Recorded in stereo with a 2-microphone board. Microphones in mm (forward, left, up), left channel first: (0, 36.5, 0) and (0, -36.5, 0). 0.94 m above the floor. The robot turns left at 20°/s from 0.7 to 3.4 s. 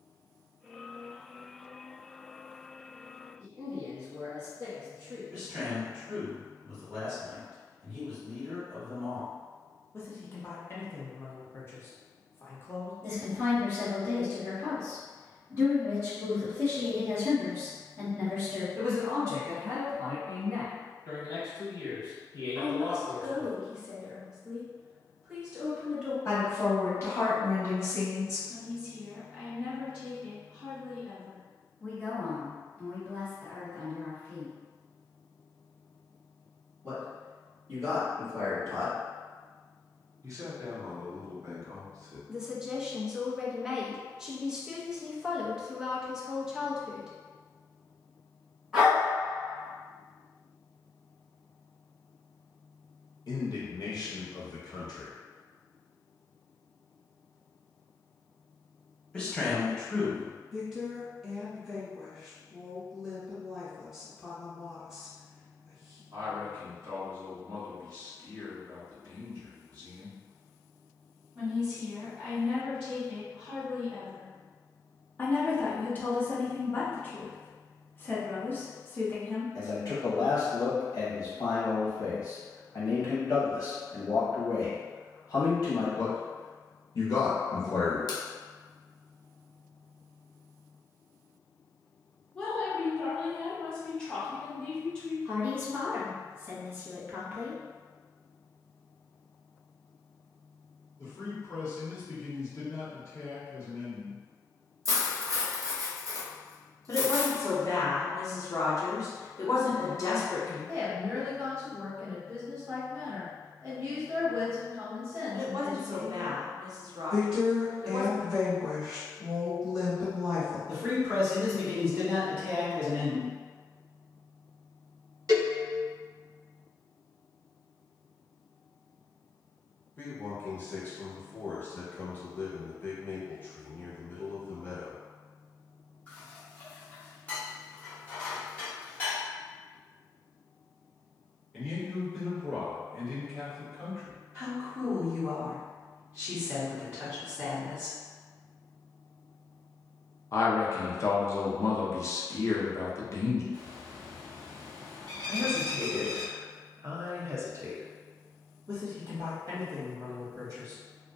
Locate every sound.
3.4 s a man speaking: 20° right (ahead or behind), 1.0 m
5.3 s a man speaking: 25° right (ahead or behind), 1.6 m
9.9 s a man speaking: 35° left (ahead or behind), 0.7 m
13.0 s a woman speaking: 30° right (ahead or behind), 1.1 m
18.8 s a man speaking: 55° right (ahead or behind), 1.3 m
21.1 s a man speaking: 60° left (ahead or behind), 1.1 m
22.6 s a woman speaking: 10° right (ahead or behind), 0.8 m
26.2 s a woman speaking: 35° left (ahead or behind), 0.7 m
28.5 s a woman speaking: 15° right (ahead or behind), 1.2 m
31.8 s a woman speaking: 20° left (ahead or behind), 1.2 m
36.8 s a man speaking: 40° right (ahead or behind), 1.4 m
40.2 s a man speaking: 50° right (ahead or behind), 0.5 m
42.3 s a woman speaking: 10° right (ahead or behind), 0.6 m
48.7 s a dog barking: 10° right (ahead or behind), 1.6 m
53.3 s a man speaking: 65° left (ahead or behind), 0.7 m
59.1 s a man speaking: 15° left (ahead or behind), 0.8 m
60.5 s a woman speaking: 5° right (ahead or behind), 1.0 m
66.1 s a man speaking: 55° right (ahead or behind), 1.6 m
71.3 s a woman speaking: 25° right (ahead or behind), 1.6 m
75.2 s a woman speaking: 25° left (ahead or behind), 0.6 m
79.5 s a man speaking: 55° left (ahead or behind), 1.1 m
86.0 s a man speaking: 50° left (ahead or behind), 0.6 m
88.1 s a splash: 70° left (ahead or behind), 0.6 m
92.3 s a woman speaking: 10° left (ahead or behind), 0.9 m
95.2 s a woman speaking: 30° right (ahead or behind), 0.8 m
101.0 s a man speaking: 40° left (ahead or behind), 0.8 m
104.8 s cutlery clinking: 55° right (ahead or behind), 0.6 m
106.9 s a woman speaking: 45° left (ahead or behind), 0.8 m
110.7 s a woman speaking: 45° right (ahead or behind), 1.2 m
115.3 s a woman speaking: 70° right (ahead or behind), 0.6 m
117.1 s a woman speaking: 10° right (ahead or behind), 1.6 m
120.7 s a man speaking: 25° right (ahead or behind), 1.3 m
125.3 s a cowbell: 60° right (ahead or behind), 0.8 m
130.0 s a man speaking: 25° left (ahead or behind), 0.7 m
136.1 s dishes clattering: 20° left (ahead or behind), 0.7 m
141.5 s a man speaking: centre (ahead or behind), 1.1 m
144.3 s a woman speaking: 25° right (ahead or behind), 1.2 m
150.3 s a man speaking: 40° left (ahead or behind), 0.5 m
153.5 s a bird: 70° right (ahead or behind), 0.6 m
155.3 s a woman speaking: 40° right (ahead or behind), 0.5 m
158.7 s a man speaking: 55° right (ahead or behind), 1.6 m